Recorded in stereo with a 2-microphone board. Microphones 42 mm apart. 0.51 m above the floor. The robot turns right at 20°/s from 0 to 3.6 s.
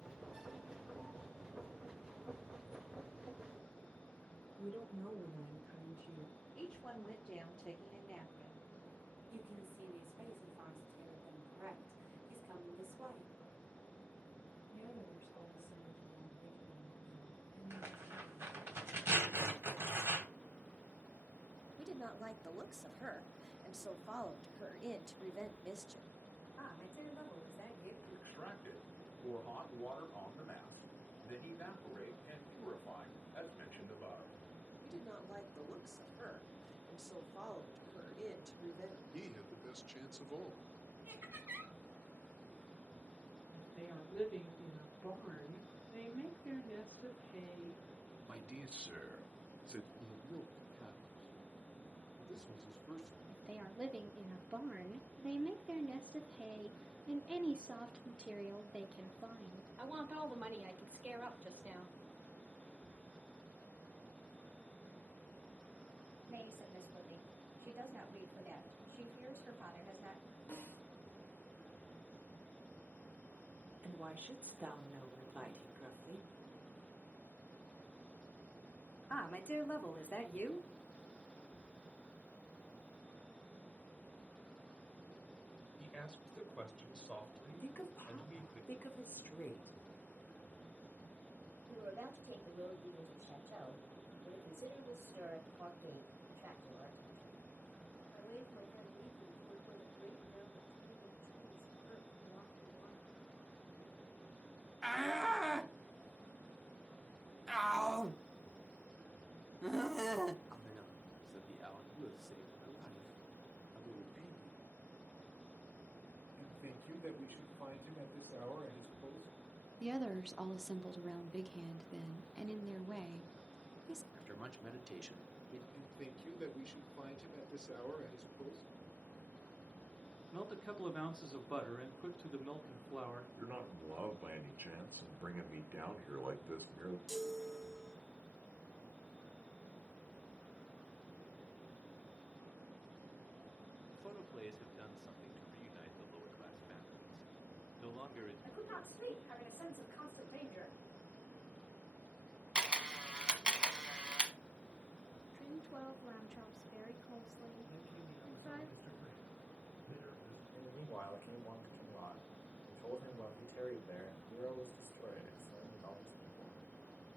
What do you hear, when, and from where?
4.6 s a woman speaking: 40° right (ahead or behind), 1.5 m
6.5 s a woman speaking: 25° left (ahead or behind), 1.2 m
9.3 s a woman speaking: 60° right (ahead or behind), 2.5 m
14.7 s a woman speaking: 65° left (ahead or behind), 3.5 m
17.7 s tearing paper: 75° right (ahead or behind), 2.5 m
21.8 s a woman speaking: 5° left (ahead or behind), 0.7 m
26.6 s a woman speaking: 60° left (ahead or behind), 2 m
28.0 s a man speaking: 45° left (ahead or behind), 2 m
34.8 s a woman speaking: centre (ahead or behind), 1.3 m
39.1 s a man speaking: 10° right (ahead or behind), 1.1 m
41.0 s laughter: 55° right (ahead or behind), 1.9 m
43.5 s a woman speaking: 30° left (ahead or behind), 1.4 m
48.3 s a man speaking: 25° right (ahead or behind), 1.1 m
50.0 s a man speaking: 15° left (ahead or behind), 1.1 m
53.3 s a woman speaking: 25° right (ahead or behind), 0.7 m
59.8 s a woman speaking: 35° right (ahead or behind), 1.7 m
66.3 s a woman speaking: 50° right (ahead or behind), 3 m
70.5 s a snare drum: 55° left (ahead or behind), 1.5 m
73.8 s a woman speaking: 40° right (ahead or behind), 1.1 m
79.1 s a woman speaking: 40° left (ahead or behind), 1.0 m
85.8 s a man speaking: 20° left (ahead or behind), 1.8 m
87.6 s a woman speaking: 50° left (ahead or behind), 1.2 m
91.7 s a woman speaking: 70° right (ahead or behind), 2 m
98.1 s a woman speaking: 65° left (ahead or behind), 2.5 m
104.8 s a shout: 10° right (ahead or behind), 0.7 m
110.5 s a man speaking: centre (ahead or behind), 0.7 m
116.4 s a man speaking: 50° right (ahead or behind), 2.5 m
119.8 s a woman speaking: 10° right (ahead or behind), 0.6 m
124.1 s a man speaking: 20° right (ahead or behind), 0.9 m
125.7 s a man speaking: 20° left (ahead or behind), 1.4 m
130.3 s a man speaking: 20° left (ahead or behind), 0.9 m
133.4 s a man speaking: 50° right (ahead or behind), 1.1 m
137.1 s a chime: 5° right (ahead or behind), 1.6 m
143.9 s a man speaking: 15° left (ahead or behind), 0.8 m
148.4 s a woman speaking: 50° left (ahead or behind), 3 m
152.6 s a camera shutter: 20° right (ahead or behind), 1.0 m
155.3 s a woman speaking: 15° left (ahead or behind), 0.7 m
157.7 s a man speaking: 45° left (ahead or behind), 3.5 m
160.5 s a man speaking: 65° left (ahead or behind), 1.9 m